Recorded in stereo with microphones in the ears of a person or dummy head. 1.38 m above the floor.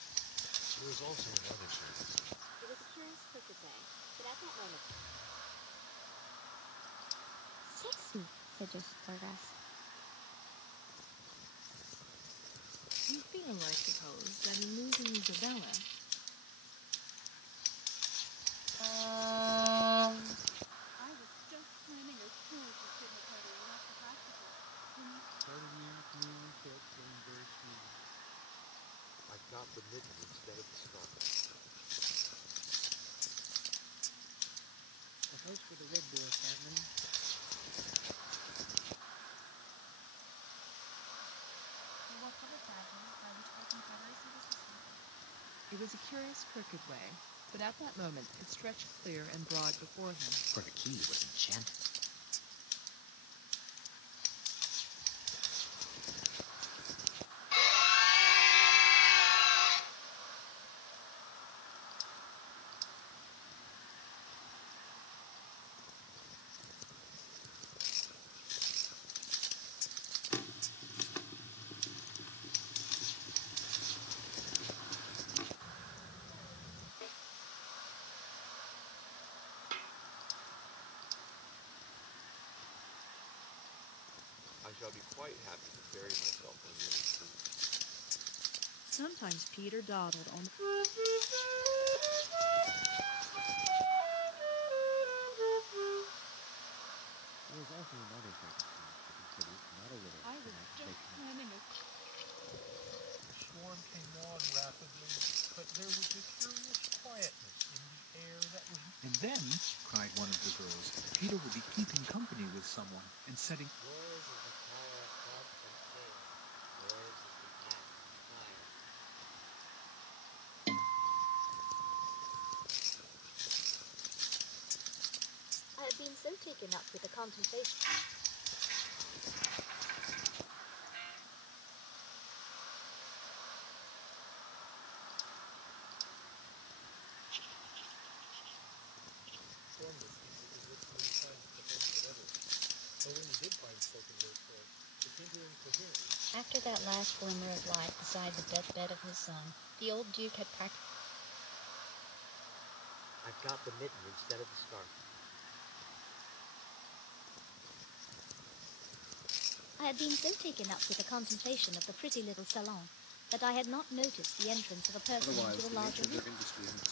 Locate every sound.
0.8 s a man speaking: 75° left (ahead or behind); by 2.5 s 80° left
2.6 s a woman speaking: 35° right (ahead or behind)
4.9 s a thud: 55° left (ahead or behind)
7.7 s a woman speaking: 25° right (ahead or behind)
13.1 s a woman speaking: 60° left (ahead or behind)
14.9 s a dropped coin: 40° right (ahead or behind)
18.8 s a violin: 20° right (ahead or behind)
21.0 s a woman speaking: 55° right (ahead or behind)
25.4 s a man speaking: 80° right
29.3 s a man speaking: 25° left (ahead or behind)
35.3 s a man speaking: 75° right (ahead or behind)
42.1 s a woman speaking: 70° right (ahead or behind)
45.7 s a woman speaking: 60° right (ahead or behind)
50.5 s a man speaking: 70° left (ahead or behind)
57.5 s a scream: 70° left (ahead or behind)
70.3 s a running tap: 10° left (ahead or behind)
75.6 s a child speaking: 20° left (ahead or behind)
77.0 s a snare drum: 45° left (ahead or behind)
79.7 s a snare drum: 45° right (ahead or behind)
84.6 s a man speaking: centre (ahead or behind)
88.9 s a woman speaking: 50° left (ahead or behind)
90.6 s a flute: 30° right (ahead or behind)
97.5 s a man speaking: 15° right (ahead or behind)
100.2 s a woman speaking: 30° right (ahead or behind)
101.7 s chewing: 55° left (ahead or behind)
103.3 s a man speaking: 15° right (ahead or behind)
109.0 s a man speaking: 55° right (ahead or behind)
113.8 s a man speaking: 50° right (ahead or behind)
120.7 s a guitar: 35° right (ahead or behind)
125.8 s a woman speaking: 25° left (ahead or behind)
127.8 s a squeak: 55° right (ahead or behind)
137.3 s writing: 35° right (ahead or behind)
139.7 s a man speaking: 55° right (ahead or behind)
146.3 s a woman speaking: 30° right (ahead or behind)
153.2 s a man speaking: 10° right (ahead or behind)
159.8 s a woman speaking: 45° left (ahead or behind)
165.2 s a man speaking: 65° left (ahead or behind)